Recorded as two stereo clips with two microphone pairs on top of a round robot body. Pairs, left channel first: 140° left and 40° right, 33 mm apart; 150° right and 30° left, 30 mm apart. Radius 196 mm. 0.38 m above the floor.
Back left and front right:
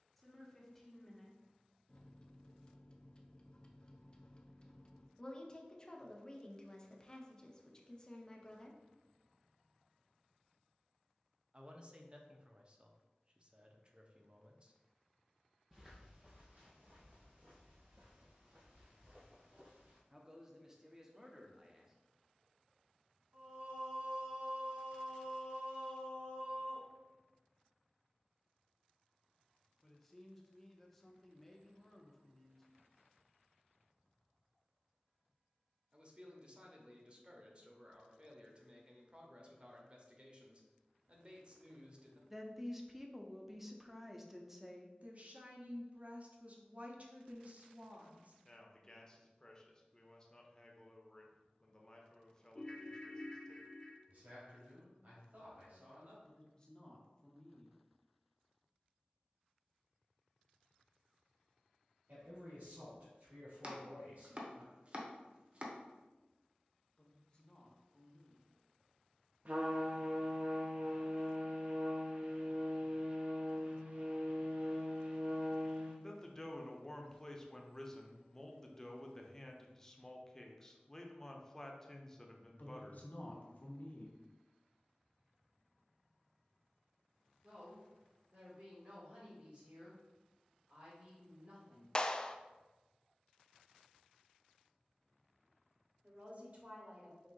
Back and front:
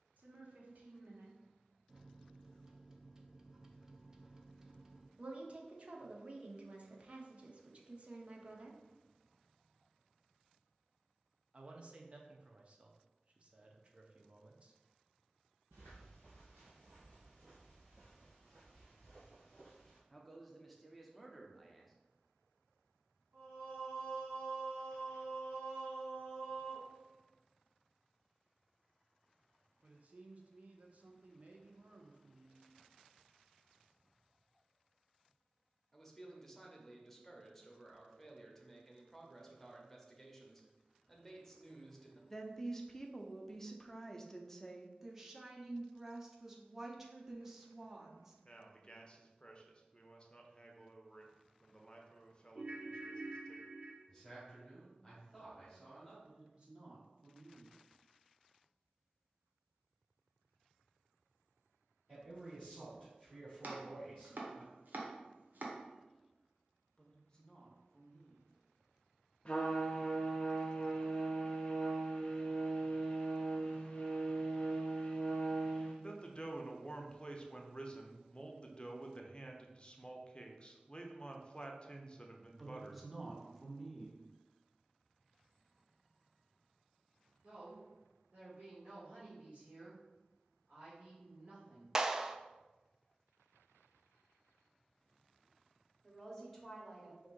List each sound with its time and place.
0.2 s a woman speaking: 55° left, 1.3 m
1.9 s a microwave: 110° left, 0.8 m
5.2 s a woman speaking: 75° left, 1.0 m
11.5 s a man speaking: 10° right, 0.9 m
15.7 s footsteps: 35° left, 0.7 m; by 20.0 s 35° right, 3 m
20.1 s a man speaking: 90° right, 1.0 m
23.3 s singing: 20° right, 1.2 m
29.8 s a man speaking: 55° left, 1.0 m
35.9 s a man speaking: 80° right, 1.2 m
42.3 s a woman speaking: 115° right, 0.8 m
45.0 s a woman speaking: 50° right, 1.1 m
48.5 s a man speaking: 165° right, 0.9 m
52.5 s a ringtone: 70° left, 0.5 m
54.1 s a man speaking: 60° right, 2 m
56.2 s a man speaking: 80° left, 1.6 m
62.1 s a man speaking: 35° right, 2 m
63.6 s chopping: 10° left, 0.8 m
67.0 s a man speaking: 175° right, 1.1 m
69.5 s a trumpet: 90° right, 0.5 m
76.0 s a man speaking: 155° right, 0.9 m
82.6 s a man speaking: 130° left, 1.2 m
87.4 s a woman speaking: 15° right, 2 m
92.0 s a clap: 105° left, 0.6 m
96.0 s a woman speaking: 65° right, 1.5 m